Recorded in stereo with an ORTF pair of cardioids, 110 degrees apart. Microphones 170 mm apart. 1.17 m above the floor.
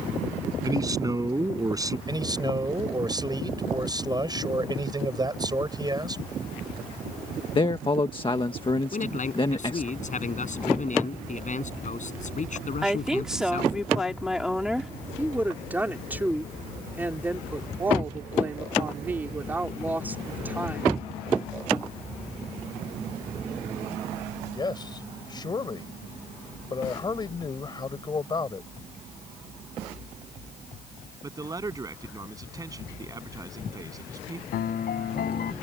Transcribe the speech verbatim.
Any snow or sleet? Any snow or sleet or slush or anything of that sort, he asked. There followed silence for an instant. When at length then the Swedes, having thus driven in the advanced posts, reached the Russian I think so, south. replied my owner. He would have done it too, and then put all the blame upon me without loss of time. Yes, surely, but I hardly knew how to go about it. But the letter directed Norman's attention to the advertising phase of his people.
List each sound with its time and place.
0.6 s a man speaking: 20° right
2.1 s a man speaking: 25° right
7.5 s a man speaking: 30° left
8.9 s a man speaking: 45° left
12.8 s a woman speaking: 5° right
15.2 s a woman speaking: 10° right
24.5 s a man speaking: 25° left
31.2 s a man speaking: 20° right
34.5 s a piano: 65° left